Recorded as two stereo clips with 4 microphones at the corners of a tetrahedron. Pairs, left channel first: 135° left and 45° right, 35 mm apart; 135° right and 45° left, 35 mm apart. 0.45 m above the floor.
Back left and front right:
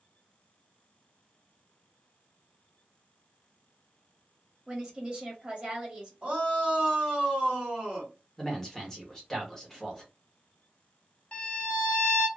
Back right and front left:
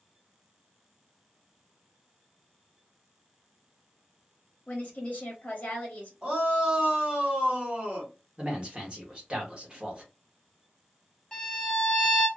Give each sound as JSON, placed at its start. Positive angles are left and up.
{"t": 4.7, "sound": "a woman speaking", "azimuth_deg": -100, "distance_m": 1.4}
{"t": 6.2, "sound": "a shout", "azimuth_deg": -5, "distance_m": 1.8}
{"t": 8.4, "sound": "a man speaking", "azimuth_deg": 70, "distance_m": 1.5}
{"t": 11.3, "sound": "a violin", "azimuth_deg": 170, "distance_m": 1.3}